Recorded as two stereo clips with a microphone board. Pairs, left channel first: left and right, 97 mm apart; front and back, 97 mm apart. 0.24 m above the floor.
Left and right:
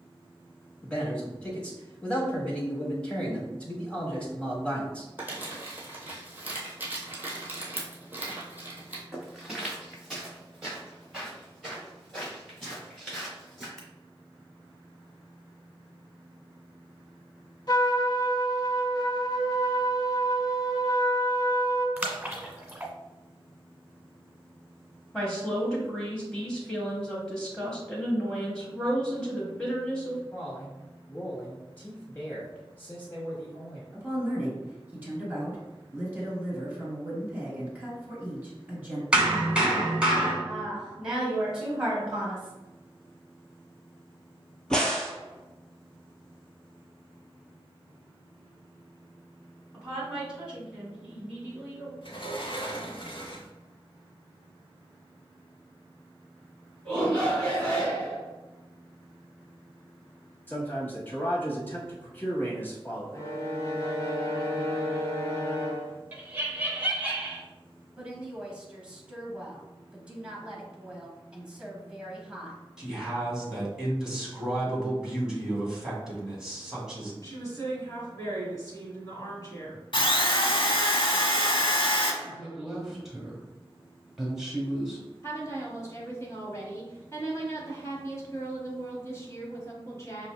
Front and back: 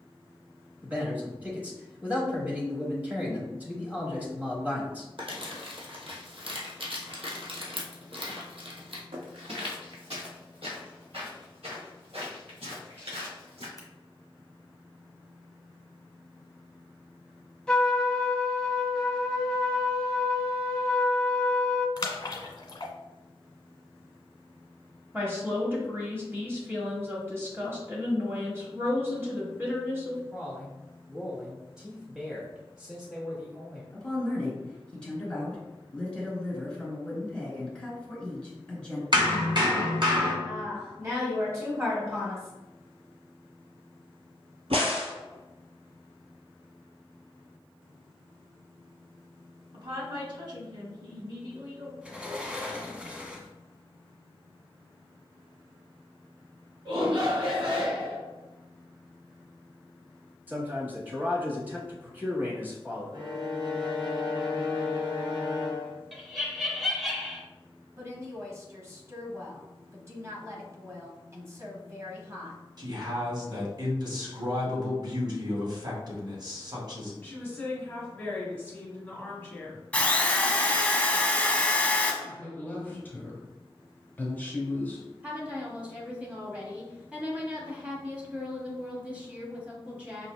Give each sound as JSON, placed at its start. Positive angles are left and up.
{"t": 0.8, "sound": "a man speaking", "azimuth_deg": 145, "distance_m": 1.1}
{"t": 5.2, "sound": "crumpling", "azimuth_deg": -160, "distance_m": 1.3}
{"t": 9.1, "sound": "footsteps", "azimuth_deg": 180, "distance_m": 1.1}
{"t": 13.8, "sound": "scissors", "azimuth_deg": 10, "distance_m": 1.2}
{"t": 17.7, "sound": "a trumpet", "azimuth_deg": 75, "distance_m": 0.6}
{"t": 22.0, "sound": "a splash", "azimuth_deg": -15, "distance_m": 1.1}
{"t": 25.1, "sound": "a woman speaking", "azimuth_deg": 160, "distance_m": 1.3}
{"t": 30.3, "sound": "a man speaking", "azimuth_deg": 110, "distance_m": 1.1}
{"t": 33.9, "sound": "a woman speaking", "azimuth_deg": -65, "distance_m": 1.5}
{"t": 39.1, "sound": "hammering", "azimuth_deg": -165, "distance_m": 1.2}
{"t": 40.4, "sound": "a woman speaking", "azimuth_deg": -165, "distance_m": 1.1}
{"t": 44.7, "sound": "a crack", "azimuth_deg": 175, "distance_m": 0.9}
{"t": 49.7, "sound": "a woman speaking", "azimuth_deg": -165, "distance_m": 1.7}
{"t": 52.0, "sound": "a sliding door", "azimuth_deg": 100, "distance_m": 0.7}
{"t": 56.9, "sound": "a shout", "azimuth_deg": 170, "distance_m": 1.8}
{"t": 60.5, "sound": "a man speaking", "azimuth_deg": 135, "distance_m": 1.0}
{"t": 63.1, "sound": "a violin", "azimuth_deg": 145, "distance_m": 1.3}
{"t": 66.1, "sound": "laughter", "azimuth_deg": -95, "distance_m": 0.9}
{"t": 68.0, "sound": "a woman speaking", "azimuth_deg": -160, "distance_m": 1.0}
{"t": 72.8, "sound": "a man speaking", "azimuth_deg": -170, "distance_m": 1.5}
{"t": 77.2, "sound": "a woman speaking", "azimuth_deg": 60, "distance_m": 1.5}
{"t": 79.9, "sound": "a drill", "azimuth_deg": 75, "distance_m": 0.5}
{"t": 82.2, "sound": "a woman speaking", "azimuth_deg": -15, "distance_m": 1.1}
{"t": 85.2, "sound": "a woman speaking", "azimuth_deg": 115, "distance_m": 1.1}